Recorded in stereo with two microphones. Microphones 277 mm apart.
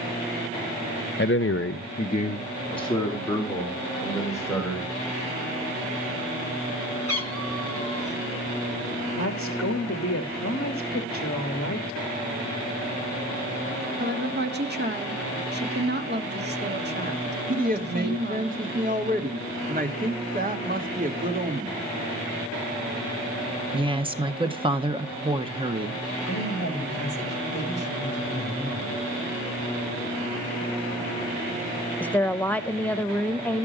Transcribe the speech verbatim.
At any rate, he gave a sort of gurgle, and then he stuttered. That's going to be a prize picture, all right. However hard she tried, she could not love this little child. He has made friends with me already, and I think that must be a good omen. Yes, my good father abhorred hurry. Is there a light in the other room, Amy?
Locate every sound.
1.2 s a man speaking: 40° left (ahead or behind), 0.6 m; by 5.0 s 10° left (ahead or behind), 4.5 m
7.1 s a cat meowing: 55° right (ahead or behind), 2 m
9.2 s a woman speaking: 55° left (ahead or behind), 1.3 m
14.0 s a woman speaking: 40° right (ahead or behind), 1.4 m
17.5 s a man speaking: 30° right (ahead or behind), 1.6 m
23.7 s a woman speaking: 20° right (ahead or behind), 0.8 m
26.3 s a man speaking: 40° left (ahead or behind), 6 m
32.0 s a woman speaking: 5° left (ahead or behind), 0.8 m